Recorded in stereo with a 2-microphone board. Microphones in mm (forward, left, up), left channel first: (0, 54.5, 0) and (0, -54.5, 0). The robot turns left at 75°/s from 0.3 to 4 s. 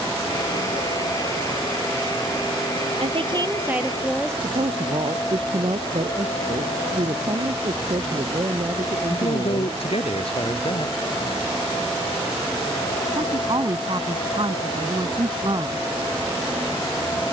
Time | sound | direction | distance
3.0 | a woman speaking | 110° right | ?
4.4 | a man speaking | 55° right (ahead or behind) | ?
9.1 | a man speaking | 60° left (ahead or behind) | ?
13.1 | a woman speaking | 45° right (ahead or behind) | ?